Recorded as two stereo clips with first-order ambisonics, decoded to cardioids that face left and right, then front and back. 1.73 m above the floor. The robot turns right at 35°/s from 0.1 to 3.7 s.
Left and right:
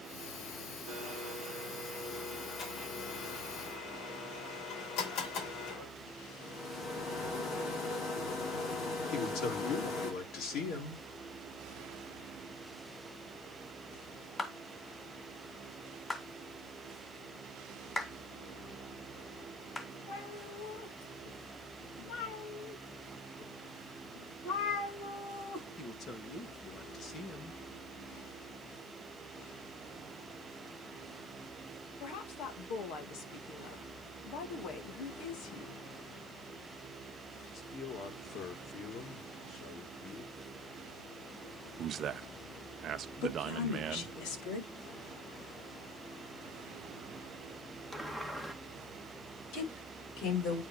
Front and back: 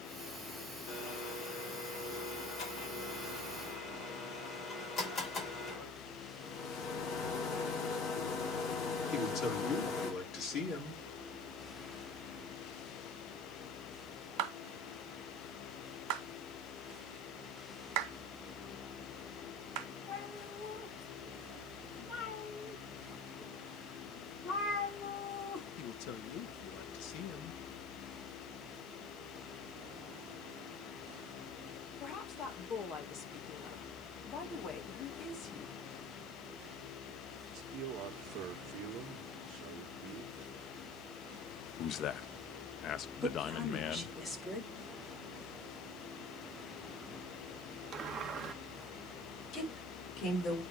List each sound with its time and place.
0.9 s a blender: 35° right, 4 m; by 5.9 s 65° left, 4 m
6.4 s a rattle: 40° left, 3.5 m
9.1 s a man speaking: 55° left, 4.5 m
14.4 s a clap: 165° left, 2 m
20.1 s a cat meowing: 55° left, 6 m
25.8 s a man speaking: 25° left, 1.7 m
32.0 s a woman speaking: 55° left, 2 m
37.5 s a man speaking: 140° left, 1.9 m
41.8 s a man speaking: 40° right, 0.7 m
43.2 s a woman speaking: 70° left, 4.5 m
47.9 s a sliding door: 170° left, 1.0 m
49.5 s a woman speaking: 55° left, 7 m